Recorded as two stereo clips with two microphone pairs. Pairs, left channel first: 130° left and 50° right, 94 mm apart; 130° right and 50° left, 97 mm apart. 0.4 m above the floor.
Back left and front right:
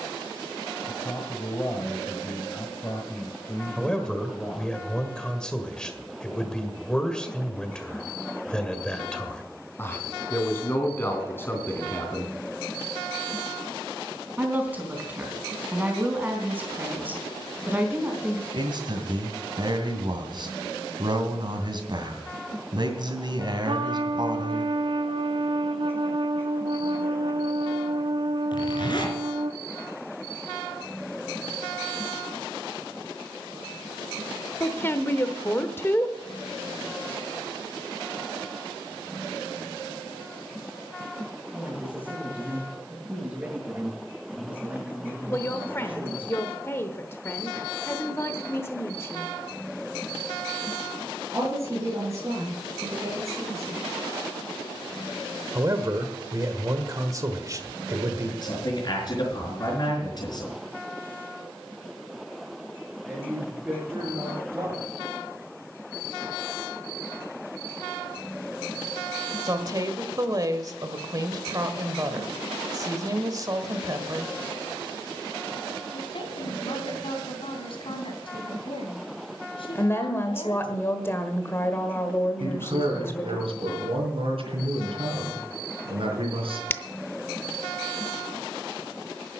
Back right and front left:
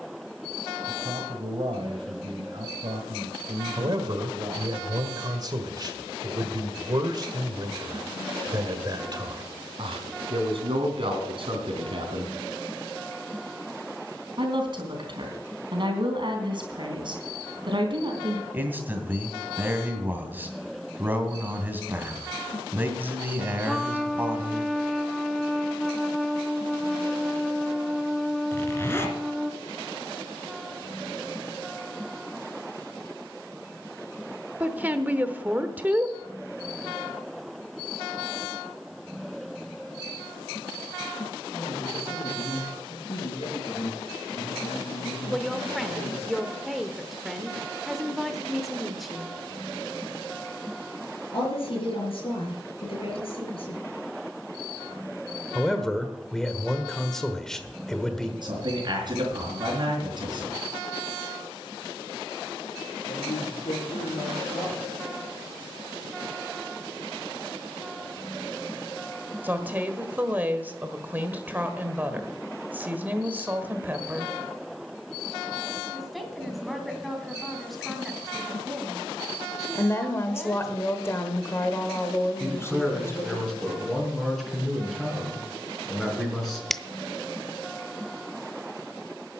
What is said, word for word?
The top of the line would be Aqua and However, he had one consolation. It would be worse in winter than at that time. Ah, there was no doubt that something had happened. I love to lift her, and I will add his praise, but I do not think... Instantly, there he was, thrown on his back, legs in the air, his body... But can we afford to? Well, your friend, your favourite friend, has invited me to meet you. All this he did on the sly, to protect his secrecy. However, we had one consolation. It would be something acted upon by magnetism. And better not die. Sauté the fillets of a cleaned trout in butter, seasoning with salt and pepper. Miss Bateman and Margaret felt her father's conduct to have been. And then Lancelot kneeled down and cried on our Lord. He declared that there was but one large canoe in town, and that we must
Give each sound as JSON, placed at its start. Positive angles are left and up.
{"t": 0.9, "sound": "a man speaking", "azimuth_deg": 65, "distance_m": 1.5}
{"t": 3.8, "sound": "a man speaking", "azimuth_deg": 55, "distance_m": 1.8}
{"t": 9.8, "sound": "a man speaking", "azimuth_deg": 65, "distance_m": 3.5}
{"t": 14.4, "sound": "a woman speaking", "azimuth_deg": 20, "distance_m": 3.5}
{"t": 18.5, "sound": "a man speaking", "azimuth_deg": -20, "distance_m": 2.5}
{"t": 23.6, "sound": "a trumpet", "azimuth_deg": -40, "distance_m": 0.5}
{"t": 28.5, "sound": "a zipper", "azimuth_deg": 165, "distance_m": 2.5}
{"t": 34.6, "sound": "a woman speaking", "azimuth_deg": 105, "distance_m": 0.9}
{"t": 41.5, "sound": "a man speaking", "azimuth_deg": -120, "distance_m": 7.5}
{"t": 45.3, "sound": "a woman speaking", "azimuth_deg": 140, "distance_m": 1.1}
{"t": 51.3, "sound": "a woman speaking", "azimuth_deg": -110, "distance_m": 6.0}
{"t": 55.5, "sound": "a man speaking", "azimuth_deg": -50, "distance_m": 1.4}
{"t": 58.4, "sound": "a man speaking", "azimuth_deg": 90, "distance_m": 4.0}
{"t": 63.0, "sound": "a man speaking", "azimuth_deg": -125, "distance_m": 5.5}
{"t": 69.4, "sound": "a woman speaking", "azimuth_deg": -15, "distance_m": 1.4}
{"t": 75.9, "sound": "a woman speaking", "azimuth_deg": 140, "distance_m": 3.0}
{"t": 79.8, "sound": "a woman speaking", "azimuth_deg": -175, "distance_m": 1.7}
{"t": 82.4, "sound": "a man speaking", "azimuth_deg": -45, "distance_m": 4.5}
{"t": 86.7, "sound": "a finger snap", "azimuth_deg": 155, "distance_m": 0.6}